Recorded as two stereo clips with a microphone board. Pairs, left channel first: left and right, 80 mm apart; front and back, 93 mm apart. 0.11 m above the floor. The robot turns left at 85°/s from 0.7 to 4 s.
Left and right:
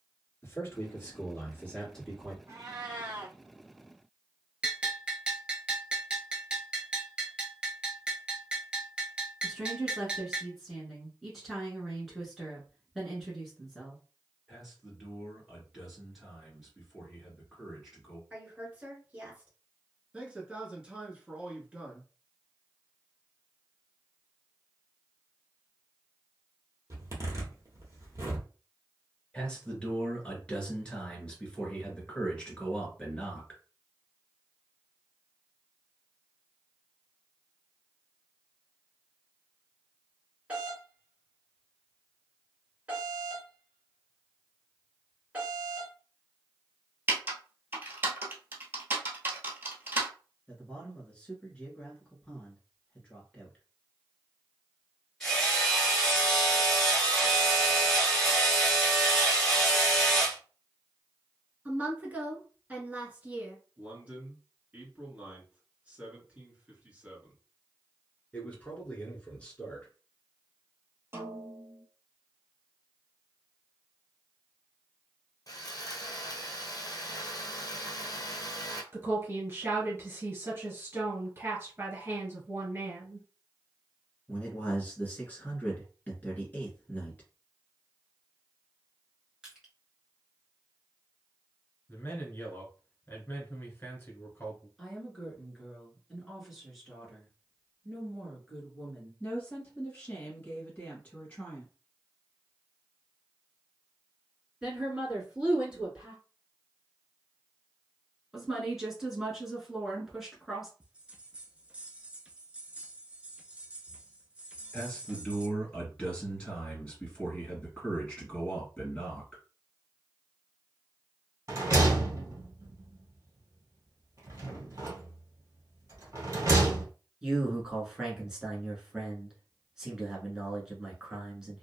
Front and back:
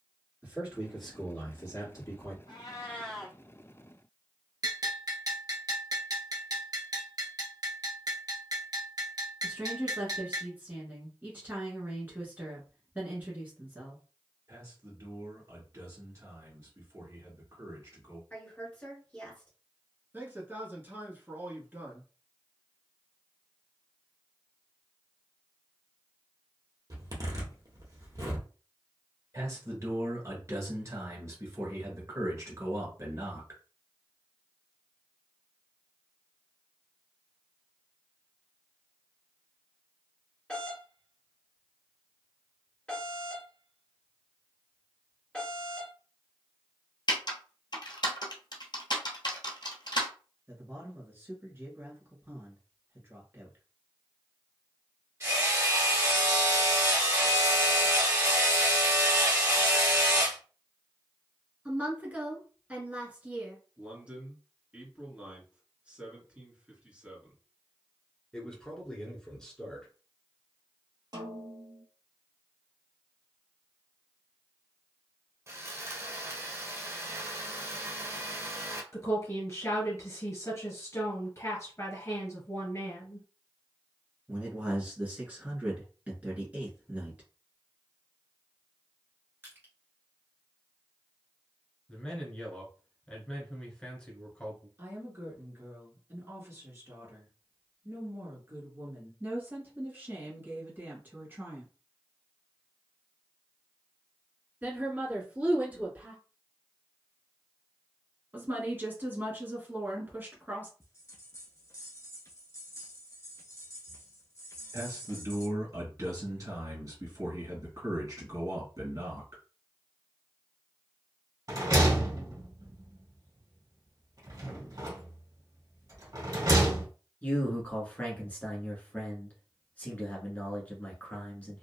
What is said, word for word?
The first week of school life is apt to be quite... The strangers left their seats standing, each tying a rein to a stirrup, then introduced themselves. Passed the door a dozen times before he had the courage to go. Are you hurt, sir? He asked. Thanks a thousand times for all you've done. Passed the door a dozen times before he had the courage to go up and knock. That the bottom of a super geographical pond had dropped out. A month ago and last year. London, April ninth, seventeen fifty-seven. It was probably in him from the start. The Colchians shouted to see such a stone cast by the hands of one man. When it was the six hundred and thirty-eighth night. The men in yellow, and men whom he fancied were called... I am a Girton girl, an officer's daughter. No more a good woman. No sentiment of shame gave a damp to her triumph. Then her mother flew into a pack. Was money just as much as a floor and pushed across. Passed the door a dozen times before he had the courage to go up and knock. You who call Frankenstein your friend seem to have a knowledge of my crimes and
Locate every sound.
0.4 s a man speaking: 115° left, 1.7 m; by 2.4 s 25° right, 1.7 m
2.5 s a cat meowing: 30° right, 1.1 m; by 3.4 s 110° right, 1.1 m
4.6 s a bell: 165° right, 0.8 m
9.4 s a woman speaking: straight behind, 1.1 m
14.5 s a man speaking: straight behind, 1.6 m
18.3 s a woman speaking: 50° right, 1.6 m
20.1 s a man speaking: 150° right, 1.2 m
26.9 s a zipper: 140° right, 1.4 m
29.3 s a man speaking: 155° left, 1.4 m
40.5 s a doorbell: 55° right, 1.9 m
47.1 s typing on a keyboard: 30° right, 0.9 m
50.5 s a man speaking: 150° left, 1.5 m
55.2 s hammering: 165° left, 1.6 m
61.6 s a woman speaking: 130° right, 1.4 m
63.8 s a man speaking: 130° right, 1.5 m
68.3 s a man speaking: 65° left, 1.2 m
71.1 s a snare drum: 145° right, 1.0 m
75.5 s sawing: 125° left, 0.8 m
78.9 s a woman speaking: 45° right, 1.6 m
84.3 s a man speaking: 130° left, 1.5 m
89.4 s crushing: 160° right, 1.4 m
91.9 s a man speaking: 70° left, 1.3 m
94.8 s a woman speaking: straight behind, 1.6 m
99.2 s a woman speaking: 140° left, 1.6 m
104.6 s a woman speaking: 145° right, 1.7 m
108.3 s a woman speaking: 165° right, 1.2 m
110.8 s a bell: 25° right, 0.6 m
114.7 s a man speaking: 160° left, 2 m
121.5 s a rattle: 135° right, 1.8 m
127.2 s a man speaking: 20° right, 1.0 m